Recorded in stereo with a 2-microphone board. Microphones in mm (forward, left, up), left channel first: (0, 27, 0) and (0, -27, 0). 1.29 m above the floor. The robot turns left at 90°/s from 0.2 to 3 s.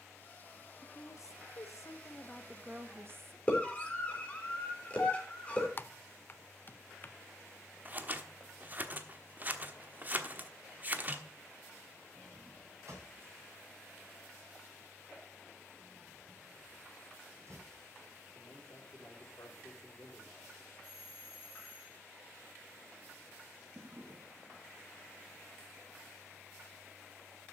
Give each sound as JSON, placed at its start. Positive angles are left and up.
{"t": 0.8, "sound": "a woman speaking", "azimuth_deg": 150, "distance_m": 1.2}
{"t": 3.5, "sound": "a scream", "side_deg": 25, "distance_m": 3.5}
{"t": 5.8, "sound": "typing on a keyboard", "side_deg": 35, "distance_m": 0.5}
{"t": 7.8, "sound": "scissors", "side_deg": -35, "distance_m": 1.1}
{"t": 12.2, "sound": "a drawer", "side_deg": -60, "distance_m": 5.5}
{"t": 18.3, "sound": "a man speaking", "side_deg": 60, "distance_m": 5.0}
{"t": 20.8, "sound": "a doorbell", "side_deg": 40, "distance_m": 4.5}
{"t": 23.8, "sound": "a drawer", "side_deg": -45, "distance_m": 1.0}